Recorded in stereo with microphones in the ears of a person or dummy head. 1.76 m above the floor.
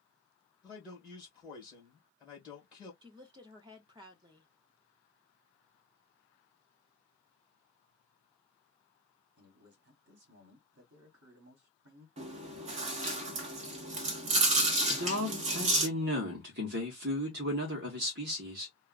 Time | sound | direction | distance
0.6 | a man speaking | 5° right (ahead or behind) | 1.8 m
3.0 | a woman speaking | 25° right (ahead or behind) | 0.7 m
9.4 | a man speaking | 65° right (ahead or behind) | 1.1 m
12.2 | chewing | 40° right (ahead or behind) | 0.5 m
14.9 | a man speaking | 60° right (ahead or behind) | 1.0 m